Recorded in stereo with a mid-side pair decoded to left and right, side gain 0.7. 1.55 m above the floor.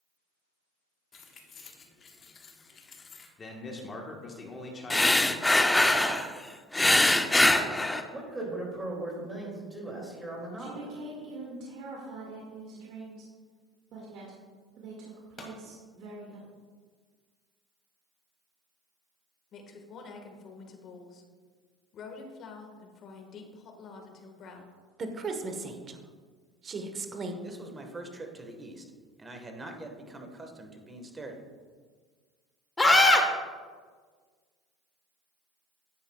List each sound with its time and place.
1.1 s keys jangling: 35° left, 1.3 m
3.4 s a man speaking: 30° left, 1.3 m
4.9 s breathing: 10° left, 0.6 m
8.1 s a man speaking: 10° right, 2.5 m
10.6 s a woman speaking: 60° right, 1.9 m
15.4 s a pop: 30° left, 1.8 m
19.5 s a woman speaking: 45° left, 1.5 m
25.0 s a woman speaking: 30° right, 1.2 m
27.4 s a man speaking: 15° right, 1.4 m
32.8 s a scream: 15° left, 1.3 m